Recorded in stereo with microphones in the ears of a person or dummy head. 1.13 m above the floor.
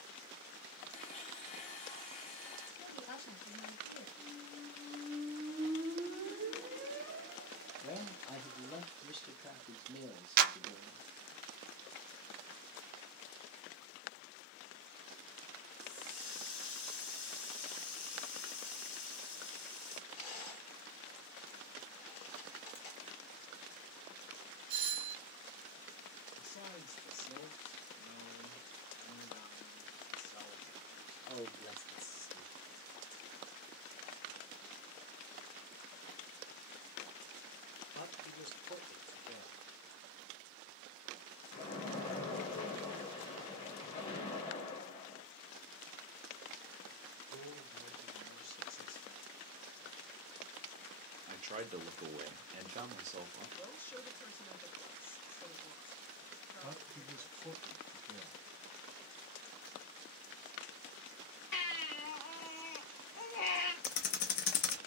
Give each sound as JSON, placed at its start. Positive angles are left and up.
{"t": 0.9, "sound": "a blender", "side_deg": 40, "distance_m": 1.0}
{"t": 2.8, "sound": "a woman speaking", "side_deg": 65, "distance_m": 1.3}
{"t": 4.2, "sound": "a squeak", "side_deg": -60, "distance_m": 1.0}
{"t": 7.8, "sound": "a man speaking", "side_deg": 10, "distance_m": 1.1}
{"t": 10.4, "sound": "a clap", "side_deg": -55, "distance_m": 0.5}
{"t": 15.8, "sound": "a running tap", "side_deg": 85, "distance_m": 2.0}
{"t": 20.1, "sound": "a rattle", "side_deg": 70, "distance_m": 2.0}
{"t": 24.7, "sound": "a doorbell", "side_deg": -30, "distance_m": 0.9}
{"t": 26.4, "sound": "a man speaking", "side_deg": 70, "distance_m": 1.2}
{"t": 31.3, "sound": "a man speaking", "side_deg": 35, "distance_m": 1.4}
{"t": 37.9, "sound": "a man speaking", "side_deg": 45, "distance_m": 2.0}
{"t": 41.5, "sound": "a splash", "side_deg": 35, "distance_m": 1.2}
{"t": 47.3, "sound": "a man speaking", "side_deg": 65, "distance_m": 1.1}
{"t": 51.3, "sound": "a man speaking", "side_deg": -25, "distance_m": 0.6}
{"t": 53.6, "sound": "a woman speaking", "side_deg": 5, "distance_m": 0.7}
{"t": 56.6, "sound": "a man speaking", "side_deg": -15, "distance_m": 1.3}
{"t": 61.5, "sound": "a baby crying", "side_deg": 65, "distance_m": 1.4}
{"t": 63.8, "sound": "typing on a keyboard", "side_deg": 50, "distance_m": 0.6}